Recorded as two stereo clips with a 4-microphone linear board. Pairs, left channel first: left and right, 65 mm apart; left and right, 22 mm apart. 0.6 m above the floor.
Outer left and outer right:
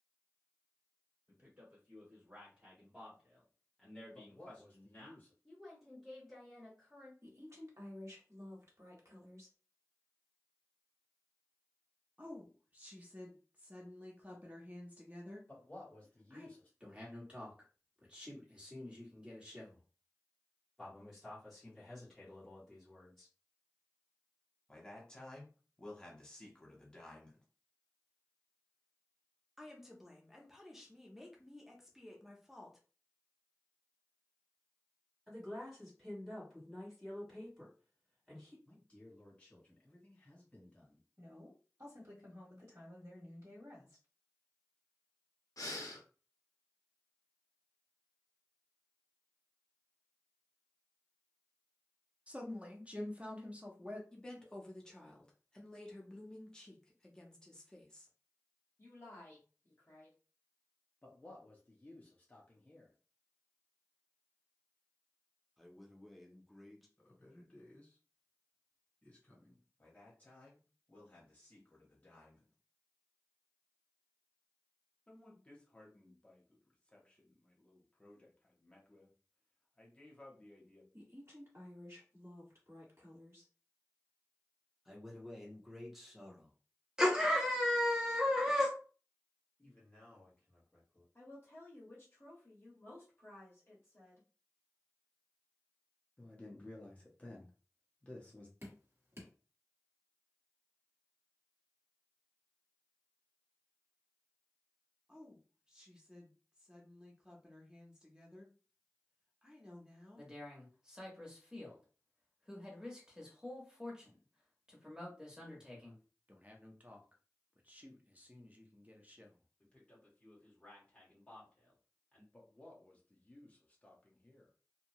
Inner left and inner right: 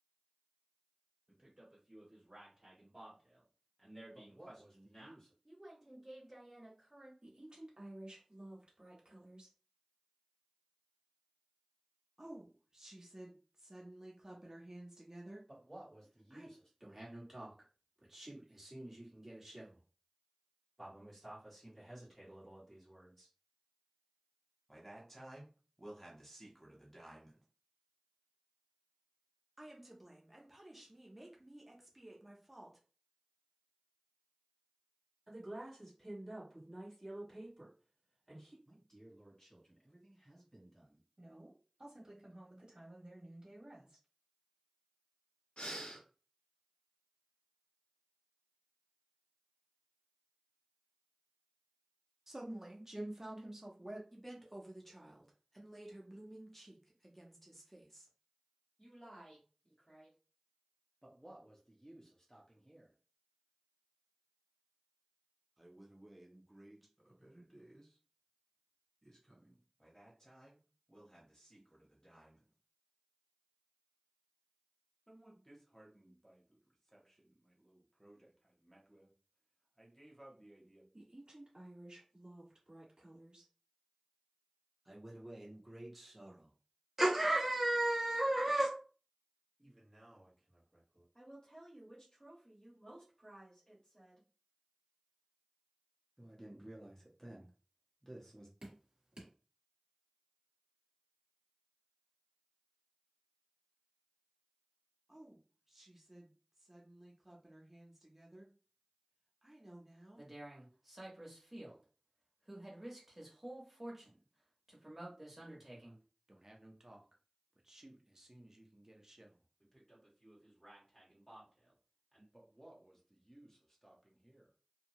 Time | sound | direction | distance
1.3 | a man speaking | 40° right (ahead or behind) | 1.7 m
4.1 | a man speaking | 35° left (ahead or behind) | 2 m
5.5 | a woman speaking | centre (ahead or behind) | 1.2 m
7.2 | a woman speaking | 55° right (ahead or behind) | 1.1 m
12.2 | a woman speaking | 25° right (ahead or behind) | 0.6 m
15.5 | a man speaking | 25° left (ahead or behind) | 2.0 m
16.8 | a man speaking | 20° right (ahead or behind) | 1.2 m
20.8 | a man speaking | 5° left (ahead or behind) | 1.2 m
24.7 | a man speaking | 15° left (ahead or behind) | 0.9 m
29.6 | a woman speaking | 5° right (ahead or behind) | 0.7 m
35.3 | a woman speaking | centre (ahead or behind) | 1.8 m
38.6 | a man speaking | 25° left (ahead or behind) | 2 m
41.2 | a woman speaking | 50° right (ahead or behind) | 1.3 m
45.6 | breathing | 80° left | 0.7 m
52.3 | a woman speaking | 20° right (ahead or behind) | 0.6 m
54.1 | a woman speaking | 15° left (ahead or behind) | 0.7 m
58.8 | a woman speaking | 45° left (ahead or behind) | 1.1 m
61.0 | a man speaking | 30° left (ahead or behind) | 0.6 m
65.6 | a man speaking | centre (ahead or behind) | 0.7 m
67.0 | a man speaking | 25° left (ahead or behind) | 2 m
69.8 | a man speaking | 25° left (ahead or behind) | 1.1 m
75.1 | a man speaking | 20° left (ahead or behind) | 0.8 m
80.9 | a woman speaking | 45° right (ahead or behind) | 1.4 m
84.8 | a man speaking | 5° right (ahead or behind) | 0.9 m
87.0 | a scream | 10° right (ahead or behind) | 0.6 m
89.6 | a man speaking | 25° left (ahead or behind) | 1.4 m
91.2 | a woman speaking | 45° left (ahead or behind) | 1.3 m
96.2 | a man speaking | 25° left (ahead or behind) | 0.7 m
98.6 | dripping | 45° right (ahead or behind) | 1.3 m
105.1 | a woman speaking | 15° right (ahead or behind) | 0.8 m
110.2 | a man speaking | 15° right (ahead or behind) | 1.0 m
116.3 | a man speaking | 25° right (ahead or behind) | 0.6 m
119.6 | a man speaking | 20° left (ahead or behind) | 1.4 m
122.3 | a man speaking | 25° left (ahead or behind) | 0.7 m